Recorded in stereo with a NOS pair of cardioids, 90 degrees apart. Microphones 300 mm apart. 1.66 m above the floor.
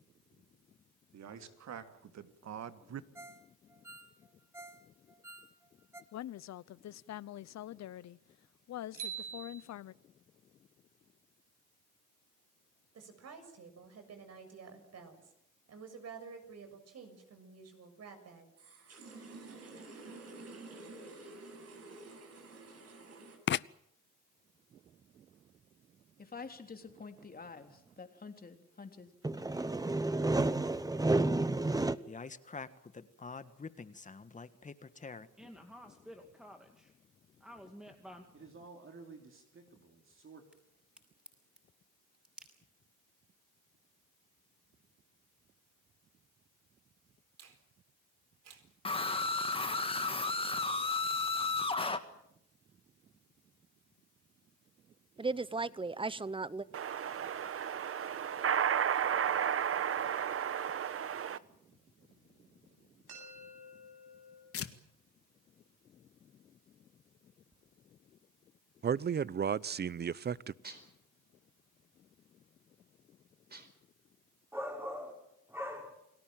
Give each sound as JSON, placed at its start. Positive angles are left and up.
{"t": 1.1, "sound": "a man speaking", "azimuth_deg": -65, "distance_m": 3.5}
{"t": 3.1, "sound": "a ringtone", "azimuth_deg": -10, "distance_m": 2.0}
{"t": 6.1, "sound": "a woman speaking", "azimuth_deg": 65, "distance_m": 0.9}
{"t": 8.9, "sound": "a bicycle bell", "azimuth_deg": -50, "distance_m": 8.0}
{"t": 12.9, "sound": "a woman speaking", "azimuth_deg": -55, "distance_m": 7.0}
{"t": 18.6, "sound": "a running tap", "azimuth_deg": -55, "distance_m": 7.0}
{"t": 23.5, "sound": "writing", "azimuth_deg": 40, "distance_m": 0.6}
{"t": 26.2, "sound": "a woman speaking", "azimuth_deg": 30, "distance_m": 3.5}
{"t": 29.2, "sound": "sawing", "azimuth_deg": -10, "distance_m": 0.8}
{"t": 32.1, "sound": "a man speaking", "azimuth_deg": 25, "distance_m": 1.6}
{"t": 35.4, "sound": "a woman speaking", "azimuth_deg": 0, "distance_m": 2.5}
{"t": 38.3, "sound": "a man speaking", "azimuth_deg": -45, "distance_m": 3.5}
{"t": 40.5, "sound": "a crack", "azimuth_deg": -5, "distance_m": 6.5}
{"t": 47.4, "sound": "a finger snap", "azimuth_deg": -55, "distance_m": 4.5}
{"t": 48.9, "sound": "a scream", "azimuth_deg": 20, "distance_m": 1.7}
{"t": 55.2, "sound": "a woman speaking", "azimuth_deg": -15, "distance_m": 0.9}
{"t": 56.7, "sound": "an explosion", "azimuth_deg": -50, "distance_m": 1.0}
{"t": 63.1, "sound": "a bell", "azimuth_deg": -55, "distance_m": 9.0}
{"t": 64.5, "sound": "tearing paper", "azimuth_deg": 50, "distance_m": 1.8}
{"t": 67.5, "sound": "a squeak", "azimuth_deg": -15, "distance_m": 7.5}
{"t": 68.8, "sound": "a man speaking", "azimuth_deg": -35, "distance_m": 0.7}
{"t": 70.6, "sound": "dishes clattering", "azimuth_deg": -35, "distance_m": 4.5}
{"t": 74.5, "sound": "a shout", "azimuth_deg": -10, "distance_m": 5.5}